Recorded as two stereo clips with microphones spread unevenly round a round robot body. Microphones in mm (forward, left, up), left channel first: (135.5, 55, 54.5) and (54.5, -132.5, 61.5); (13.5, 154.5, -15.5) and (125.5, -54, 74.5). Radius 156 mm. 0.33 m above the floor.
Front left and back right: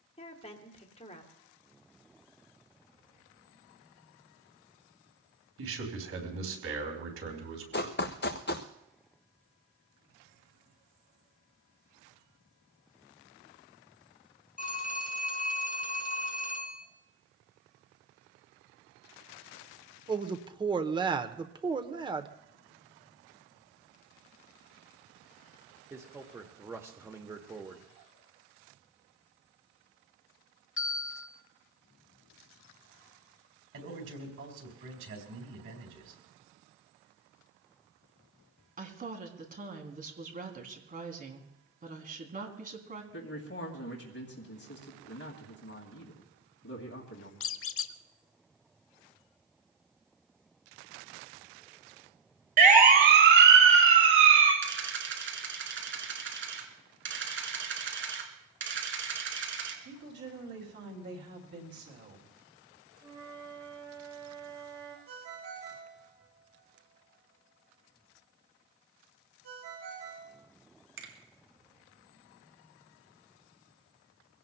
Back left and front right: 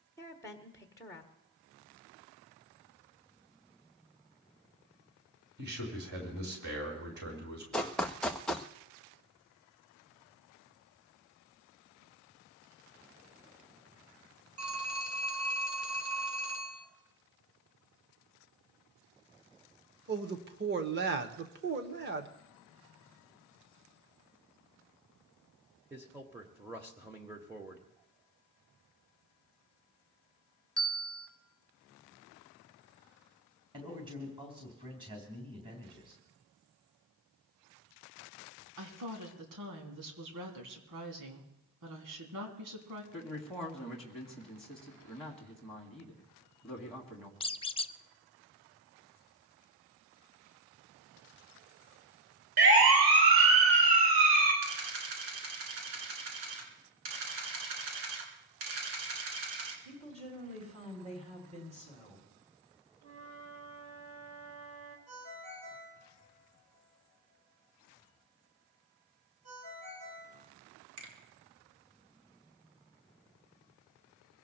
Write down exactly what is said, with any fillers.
Sarah bent and picked her up. He shook his head in despair and returned to his work. Oh, the poor lad, the poor lad. His helper thrust the hummingbird forward. An overjourney also French has many advantages. I thought at the time this was rather surprising, but I should not be surprised. Certain reforms on which Vincent insisted were not to his mind either, though he offered no. People generally find they have been so.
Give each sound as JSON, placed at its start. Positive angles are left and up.
{"t": 0.2, "sound": "a woman speaking", "azimuth_deg": 95, "distance_m": 1.2}
{"t": 5.6, "sound": "a man speaking", "azimuth_deg": -125, "distance_m": 3.5}
{"t": 7.7, "sound": "running footsteps", "azimuth_deg": 25, "distance_m": 1.5}
{"t": 14.6, "sound": "a phone ringing", "azimuth_deg": 15, "distance_m": 3.5}
{"t": 20.1, "sound": "a man speaking", "azimuth_deg": -90, "distance_m": 1.0}
{"t": 25.9, "sound": "a man speaking", "azimuth_deg": 180, "distance_m": 1.0}
{"t": 30.8, "sound": "a bell", "azimuth_deg": 35, "distance_m": 3.5}
{"t": 33.7, "sound": "a man speaking", "azimuth_deg": -145, "distance_m": 3.0}
{"t": 38.8, "sound": "a woman speaking", "azimuth_deg": -65, "distance_m": 3.0}
{"t": 43.1, "sound": "a man speaking", "azimuth_deg": 40, "distance_m": 2.5}
{"t": 47.4, "sound": "a squeak", "azimuth_deg": 60, "distance_m": 0.6}
{"t": 52.6, "sound": "a siren", "azimuth_deg": -95, "distance_m": 2.0}
{"t": 54.6, "sound": "a camera shutter", "azimuth_deg": -85, "distance_m": 3.0}
{"t": 59.9, "sound": "a woman speaking", "azimuth_deg": -140, "distance_m": 2.0}
{"t": 63.0, "sound": "a flute", "azimuth_deg": -45, "distance_m": 4.0}
{"t": 65.1, "sound": "a ringtone", "azimuth_deg": -105, "distance_m": 7.5}
{"t": 71.0, "sound": "a finger snap", "azimuth_deg": -90, "distance_m": 3.5}